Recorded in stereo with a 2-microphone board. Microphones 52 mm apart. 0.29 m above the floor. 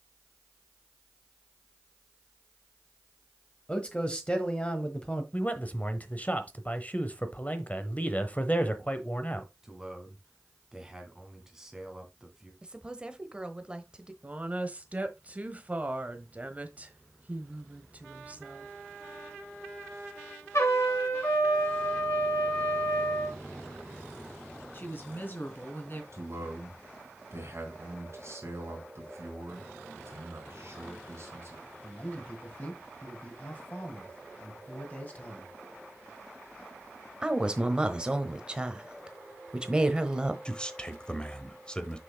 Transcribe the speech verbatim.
Oates goes steadily on with the poem. We went this morning to the shops to buy shoes for Polenka and Lita, for theirs are quite worn out. To load, they had only to sail up the view. I suppose every girl would like to do. Gone a step too far, damn it, he murmured to himself. She was miserable when they... To load, they had only to sail up the fjord within a short distance of... The London people think he will be off Falmouth in four days' time. I was my mother's only child, which made her love... Just take the man, said Miss...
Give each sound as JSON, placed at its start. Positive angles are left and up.
{"t": 3.7, "sound": "a man speaking", "side_deg": 20, "distance_m": 1.2}
{"t": 5.3, "sound": "a man speaking", "side_deg": 30, "distance_m": 1.0}
{"t": 9.6, "sound": "a man speaking", "side_deg": -10, "distance_m": 2.5}
{"t": 12.6, "sound": "a woman speaking", "side_deg": -20, "distance_m": 1.0}
{"t": 14.2, "sound": "a woman speaking", "side_deg": -30, "distance_m": 1.2}
{"t": 20.5, "sound": "a trumpet", "side_deg": 65, "distance_m": 3.5}
{"t": 24.7, "sound": "a woman speaking", "side_deg": 40, "distance_m": 3.0}
{"t": 26.1, "sound": "a man speaking", "side_deg": -60, "distance_m": 3.0}
{"t": 31.8, "sound": "a man speaking", "side_deg": 35, "distance_m": 2.0}
{"t": 37.2, "sound": "a woman speaking", "side_deg": -20, "distance_m": 1.2}
{"t": 40.5, "sound": "a man speaking", "side_deg": 15, "distance_m": 1.0}